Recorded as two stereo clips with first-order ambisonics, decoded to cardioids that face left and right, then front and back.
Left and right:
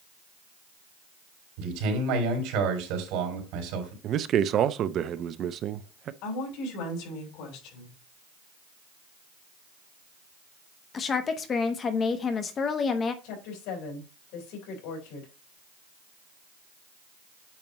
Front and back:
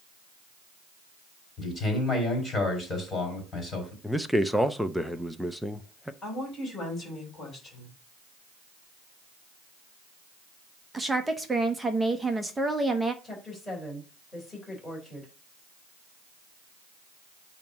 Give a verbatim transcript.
Detaining my young charge thus long with myself. In this case, also the head was missing. I want you to answer me a question. A sharp experience had made him as thoroughly a man. Chapter seven, The Secret Orchard.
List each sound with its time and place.
1.6 s a man speaking: 75° right, 3.5 m
4.0 s a man speaking: 85° right, 0.5 m
6.2 s a woman speaking: 70° left, 4.5 m
10.9 s a woman speaking: 105° left, 0.9 m
13.2 s a woman speaking: 80° left, 4 m